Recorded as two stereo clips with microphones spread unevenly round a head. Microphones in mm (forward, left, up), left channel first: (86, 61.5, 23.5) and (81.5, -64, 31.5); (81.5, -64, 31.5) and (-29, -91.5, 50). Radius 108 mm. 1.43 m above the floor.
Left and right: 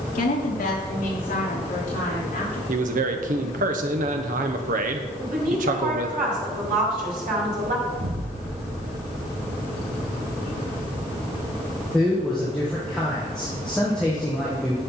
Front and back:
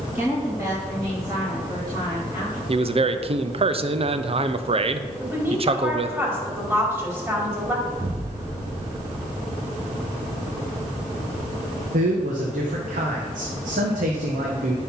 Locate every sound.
0.1 s a woman speaking: 115° left, 1.6 m; by 2.6 s 125° left, 3.5 m
2.7 s a man speaking: 125° right, 0.7 m
5.2 s a woman speaking: 95° right, 4.5 m
7.9 s an explosion: 110° right, 1.2 m
11.9 s a man speaking: 175° left, 1.0 m